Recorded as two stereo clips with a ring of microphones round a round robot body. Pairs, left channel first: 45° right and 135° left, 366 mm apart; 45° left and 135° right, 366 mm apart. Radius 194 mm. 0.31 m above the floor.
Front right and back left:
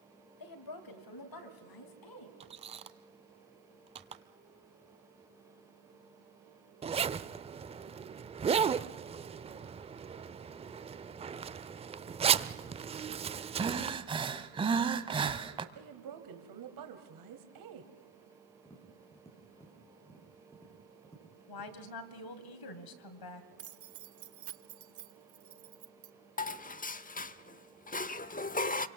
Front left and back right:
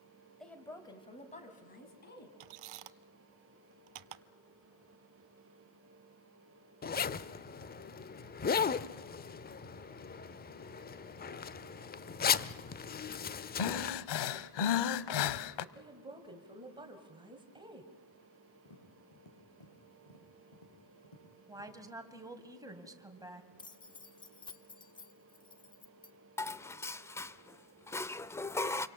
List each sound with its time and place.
0.4 s a woman speaking: 45° right, 2 m; by 2.3 s 15° right, 4 m
2.4 s a squeak: 150° right, 0.6 m
6.8 s a zipper: 75° left, 0.7 m
13.6 s breathing: 60° left, 0.9 m
15.8 s a woman speaking: 150° left, 2 m
18.6 s tapping: 40° left, 7 m
21.5 s a woman speaking: 55° right, 2 m
23.6 s keys jangling: 115° left, 1.0 m
26.4 s dishes clattering: 25° right, 0.7 m